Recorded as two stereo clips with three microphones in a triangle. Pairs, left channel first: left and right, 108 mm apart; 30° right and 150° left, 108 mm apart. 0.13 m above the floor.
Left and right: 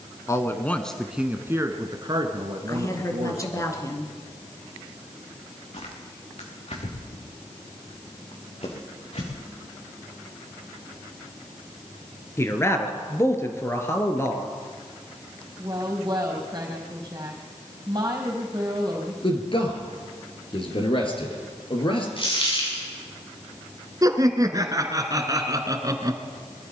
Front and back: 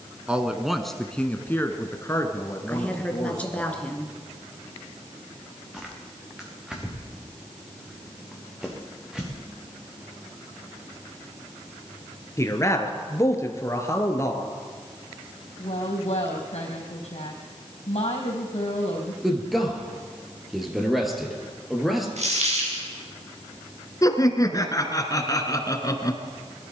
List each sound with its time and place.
0.3 s a man speaking: 80° left, 1.2 m; by 3.7 s 85° right, 2.5 m
2.7 s a woman speaking: 40° left, 2 m
5.7 s tearing paper: 65° left, 3.5 m
12.4 s a man speaking: 30° left, 1.9 m
15.6 s a woman speaking: 40° right, 5 m
19.2 s a man speaking: 60° left, 3 m
22.2 s a dropped coin: 135° left, 5 m
24.0 s laughter: 60° right, 1.6 m